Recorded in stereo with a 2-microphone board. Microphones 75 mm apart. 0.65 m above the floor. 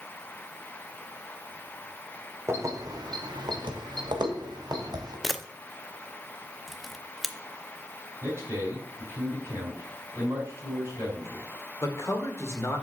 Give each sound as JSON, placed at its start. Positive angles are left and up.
{"t": 2.5, "sound": "keys jangling", "side_deg": -35, "distance_m": 1.6}
{"t": 5.2, "sound": "a camera shutter", "side_deg": 5, "distance_m": 0.7}
{"t": 8.2, "sound": "a man speaking", "side_deg": -30, "distance_m": 4.5}
{"t": 11.8, "sound": "a man speaking", "side_deg": 40, "distance_m": 2.0}